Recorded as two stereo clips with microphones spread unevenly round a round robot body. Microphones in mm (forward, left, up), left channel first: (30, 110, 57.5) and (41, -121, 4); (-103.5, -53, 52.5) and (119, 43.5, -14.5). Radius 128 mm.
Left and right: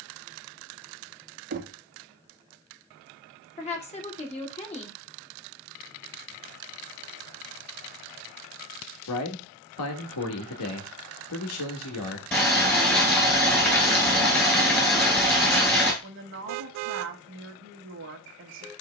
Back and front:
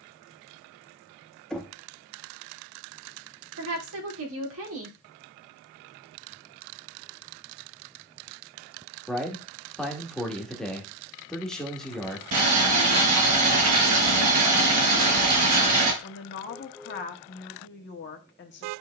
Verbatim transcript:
Perhaps they will give you a penny. Ride five and forty per day, thirty shillings a yard. When the novel craft neared New York and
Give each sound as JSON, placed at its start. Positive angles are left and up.
{"t": 1.5, "sound": "knocking", "azimuth_deg": -60, "distance_m": 1.1}
{"t": 3.6, "sound": "a woman speaking", "azimuth_deg": 25, "distance_m": 2.5}
{"t": 9.1, "sound": "a man speaking", "azimuth_deg": 105, "distance_m": 1.6}
{"t": 12.3, "sound": "boiling", "azimuth_deg": 10, "distance_m": 5.0}
{"t": 16.0, "sound": "a woman speaking", "azimuth_deg": -105, "distance_m": 1.7}